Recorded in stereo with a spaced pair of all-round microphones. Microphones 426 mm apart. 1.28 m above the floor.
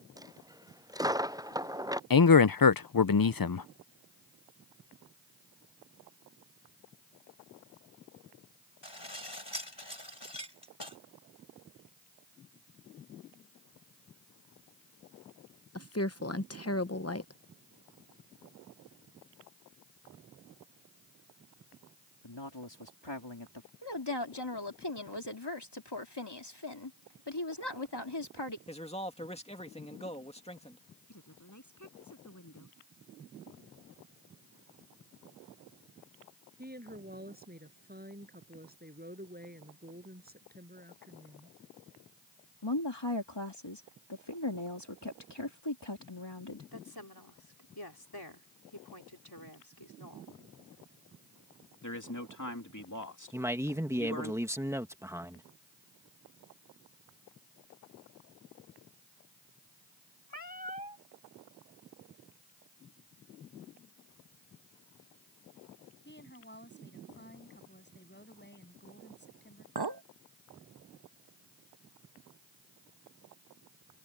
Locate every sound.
0.2 s a dropped coin: 10° right (ahead or behind)
2.1 s a man speaking: 55° left (ahead or behind)
8.8 s dishes clattering: 80° left
15.8 s a woman speaking: 35° left (ahead or behind)
22.2 s a man speaking: 75° left (ahead or behind)
23.8 s a woman speaking: 70° left (ahead or behind)
28.7 s a man speaking: 15° left (ahead or behind)
31.1 s a woman speaking: 40° left (ahead or behind)
36.6 s a woman speaking: 20° right (ahead or behind)
42.6 s a woman speaking: 70° left (ahead or behind)
46.7 s a woman speaking: 55° left (ahead or behind)
51.8 s a man speaking: 45° left (ahead or behind)
53.3 s a man speaking: 5° right (ahead or behind)
60.3 s a cat meowing: 55° left (ahead or behind)
66.0 s a woman speaking: 25° left (ahead or behind)
69.8 s a clink: 65° right (ahead or behind)